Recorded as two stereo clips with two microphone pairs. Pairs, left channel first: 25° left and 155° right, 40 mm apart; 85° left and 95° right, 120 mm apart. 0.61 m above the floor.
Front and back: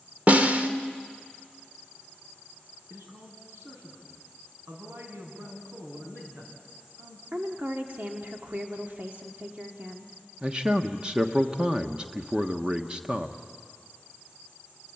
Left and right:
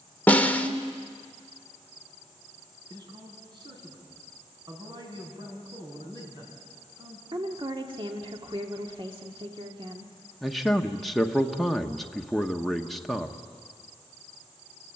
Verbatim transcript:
It is called surcingle, a variety of brown coal and lignite. Ermengarde examined her queer little face and figure again. I shouted several times before the rig stopped.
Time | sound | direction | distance
0.3 | a snare drum | 160° left | 1.3 m
2.9 | a man speaking | 145° right | 5 m
7.3 | a woman speaking | 125° right | 1.4 m
10.4 | a man speaking | 175° left | 1.1 m